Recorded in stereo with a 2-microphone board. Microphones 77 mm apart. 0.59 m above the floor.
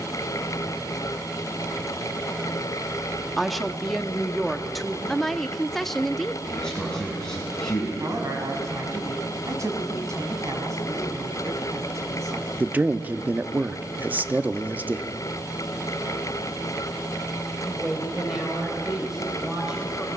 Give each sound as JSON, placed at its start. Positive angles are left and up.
{"t": 3.4, "sound": "a woman speaking", "side_deg": 0, "distance_m": 0.8}
{"t": 5.1, "sound": "a woman speaking", "side_deg": 5, "distance_m": 0.6}
{"t": 6.4, "sound": "a man speaking", "side_deg": 10, "distance_m": 7.0}
{"t": 8.0, "sound": "a man speaking", "side_deg": -40, "distance_m": 4.0}
{"t": 12.6, "sound": "a man speaking", "side_deg": -25, "distance_m": 0.7}
{"t": 17.6, "sound": "a woman speaking", "side_deg": -5, "distance_m": 2.5}